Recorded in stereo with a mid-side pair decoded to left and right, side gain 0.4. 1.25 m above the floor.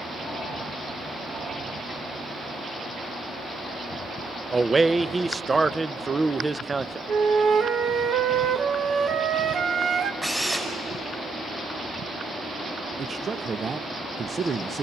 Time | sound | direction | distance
4.5 | a man speaking | 25° right | 0.7 m
7.1 | a flute | 65° right | 1.2 m
10.2 | a drill | 10° right | 6 m
13.0 | a man speaking | 40° right | 0.8 m